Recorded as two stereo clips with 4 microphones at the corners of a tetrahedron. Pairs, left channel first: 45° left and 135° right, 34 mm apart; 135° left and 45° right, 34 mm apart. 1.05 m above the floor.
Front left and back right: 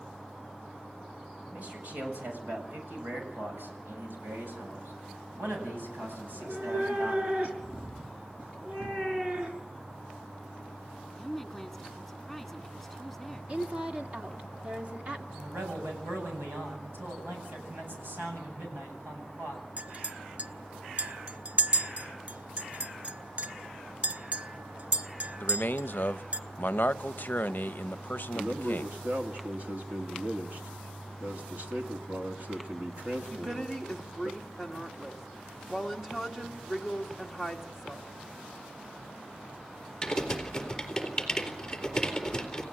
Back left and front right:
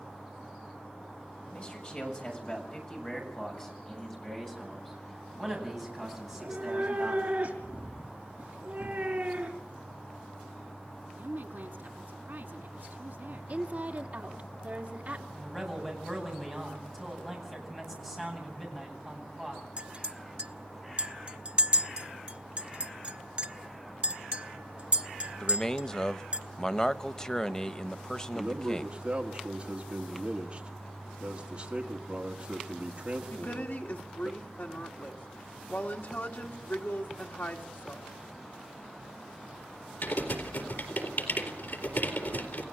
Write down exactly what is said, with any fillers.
Mister Childs has about fifty rare clocks in his various homes. One of these cost him six thousand dollars. Young man glanced up in surprise and asked who's there. Inside and out, there is an act. The revel went whirlingly on until at length there commenced the sounding of midnight upon the clock. The remains of monarchical tyranny in the person of the, the king. The number of establishments has been diminished as the staple products that can be transported. Stupidity is brief and artless, while intelligence wriggles and hides itself.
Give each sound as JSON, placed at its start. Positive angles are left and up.
{"t": 1.5, "sound": "a man speaking", "azimuth_deg": -175, "distance_m": 7.0}
{"t": 6.2, "sound": "a cat meowing", "azimuth_deg": -95, "distance_m": 5.5}
{"t": 11.1, "sound": "a woman speaking", "azimuth_deg": -45, "distance_m": 2.5}
{"t": 13.5, "sound": "a woman speaking", "azimuth_deg": -85, "distance_m": 2.0}
{"t": 15.3, "sound": "a man speaking", "azimuth_deg": -140, "distance_m": 9.0}
{"t": 19.8, "sound": "a clink", "azimuth_deg": -95, "distance_m": 0.7}
{"t": 25.4, "sound": "a man speaking", "azimuth_deg": 65, "distance_m": 0.7}
{"t": 28.3, "sound": "a man speaking", "azimuth_deg": -100, "distance_m": 2.0}
{"t": 33.3, "sound": "a woman speaking", "azimuth_deg": 140, "distance_m": 2.0}
{"t": 40.0, "sound": "typing on a keyboard", "azimuth_deg": 115, "distance_m": 4.0}